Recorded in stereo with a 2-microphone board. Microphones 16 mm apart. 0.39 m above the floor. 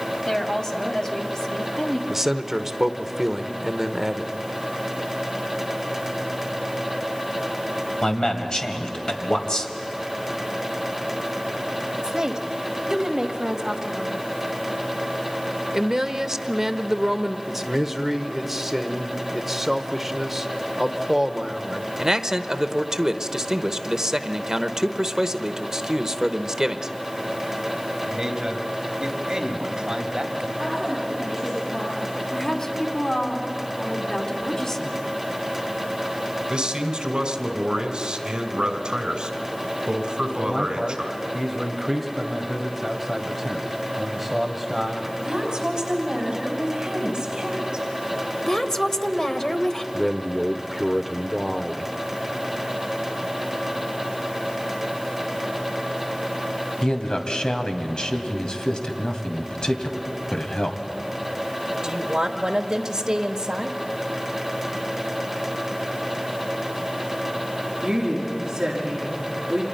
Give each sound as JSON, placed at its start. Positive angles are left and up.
{"t": 0.2, "sound": "a woman speaking", "side_deg": 35, "distance_m": 2.5}
{"t": 2.1, "sound": "a man speaking", "side_deg": -20, "distance_m": 1.0}
{"t": 8.0, "sound": "a man speaking", "side_deg": 60, "distance_m": 2.5}
{"t": 12.0, "sound": "a woman speaking", "side_deg": -40, "distance_m": 2.0}
{"t": 15.7, "sound": "a woman speaking", "side_deg": -30, "distance_m": 0.9}
{"t": 17.5, "sound": "a man speaking", "side_deg": -10, "distance_m": 1.3}
{"t": 22.0, "sound": "a man speaking", "side_deg": -35, "distance_m": 1.0}
{"t": 28.1, "sound": "a man speaking", "side_deg": -40, "distance_m": 2.5}
{"t": 30.6, "sound": "a woman speaking", "side_deg": 30, "distance_m": 10.0}
{"t": 32.3, "sound": "a woman speaking", "side_deg": 40, "distance_m": 4.0}
{"t": 36.5, "sound": "a man speaking", "side_deg": -55, "distance_m": 3.0}
{"t": 40.4, "sound": "a man speaking", "side_deg": -5, "distance_m": 1.5}
{"t": 45.2, "sound": "a woman speaking", "side_deg": -50, "distance_m": 3.0}
{"t": 48.4, "sound": "a woman speaking", "side_deg": 35, "distance_m": 1.3}
{"t": 49.9, "sound": "a man speaking", "side_deg": 10, "distance_m": 0.9}
{"t": 56.8, "sound": "a man speaking", "side_deg": 60, "distance_m": 2.5}
{"t": 61.8, "sound": "a woman speaking", "side_deg": -40, "distance_m": 1.4}
{"t": 67.8, "sound": "a woman speaking", "side_deg": -30, "distance_m": 6.0}